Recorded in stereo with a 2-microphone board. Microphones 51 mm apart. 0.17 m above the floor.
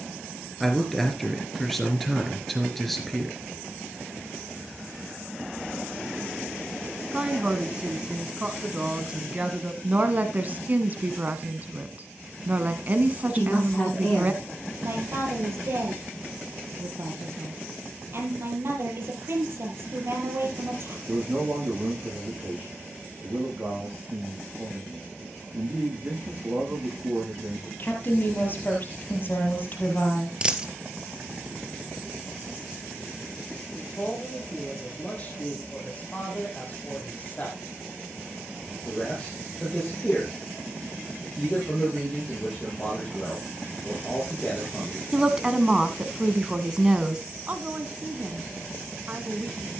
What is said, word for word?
I looked after it for some time till it disappeared. Kind-hearted citizens caught the dogs and gathered up, nor let their skins be brought into it, nor let any such he animal be bred. My father is dead, replied his nurse, and my mother is a princess who ran away from a town. There was no longer room for hesitation. The will of God seemed appointed. Indeed, Vincent's love of the poor had been... Captain Nemo's first concern was to revive. He told me he was as much due for his father as for himself. The rest have disappeared, either from the regions in which their father dwelt, or altogether from the... He looked at a moth that flew before his nose. I'll go and see him. I will leave him.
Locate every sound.
0.6 s a man speaking: 5° left (ahead or behind), 3 m
7.1 s a woman speaking: 20° right (ahead or behind), 1.0 m
9.8 s a woman speaking: 35° right (ahead or behind), 1.2 m
13.3 s a woman speaking: 25° left (ahead or behind), 8 m
14.8 s a man speaking: 55° right (ahead or behind), 4.5 m
21.1 s a man speaking: 30° right (ahead or behind), 8 m
27.8 s a woman speaking: 40° left (ahead or behind), 4 m
30.4 s a dropped coin: 20° right (ahead or behind), 1.0 m
33.8 s a man speaking: 35° left (ahead or behind), 5.5 m
38.9 s a man speaking: 20° left (ahead or behind), 5.5 m
45.1 s a woman speaking: 15° right (ahead or behind), 1.3 m
47.5 s a woman speaking: 30° right (ahead or behind), 1.3 m